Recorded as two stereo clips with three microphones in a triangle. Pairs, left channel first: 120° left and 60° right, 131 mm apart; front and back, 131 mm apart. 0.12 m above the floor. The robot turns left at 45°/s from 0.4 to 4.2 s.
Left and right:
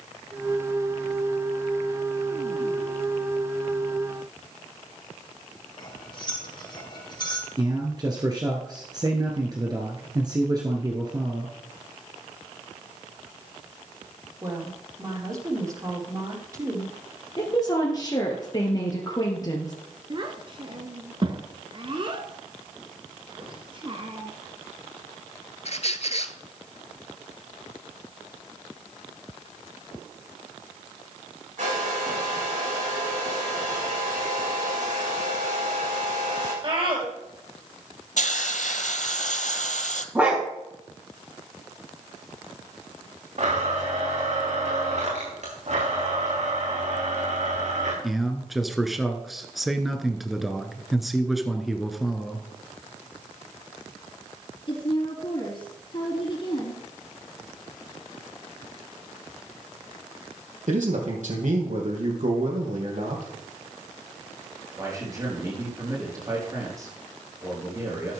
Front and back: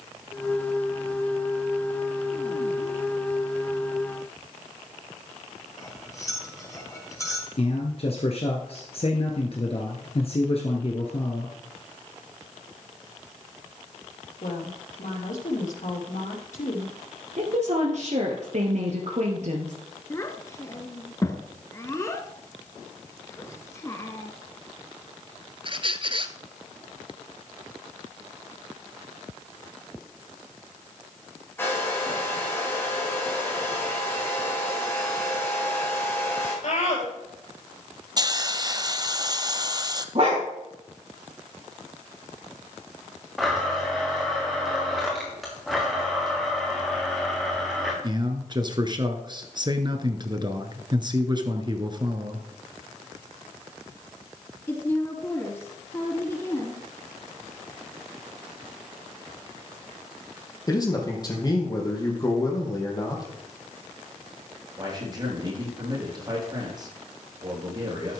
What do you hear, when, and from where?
5.8 s cutlery clinking: 65° left, 3.5 m
7.6 s a man speaking: 10° right, 1.8 m
14.4 s a woman speaking: straight ahead, 4.5 m
17.4 s a woman speaking: 175° left, 2.5 m
20.1 s a child speaking: 50° right, 1.1 m
25.6 s a squeak: 140° left, 0.7 m
31.6 s a hair dryer: 70° right, 6.5 m
36.6 s a scream: 15° right, 5.5 m
38.2 s a hiss: 120° left, 0.8 m
40.1 s a dog barking: 140° right, 6 m
43.4 s a blender: 90° right, 4.5 m
48.0 s a man speaking: 150° right, 1.6 m
54.7 s a woman speaking: 70° left, 5 m
60.7 s a man speaking: 55° right, 4 m
64.8 s a man speaking: 125° right, 5.5 m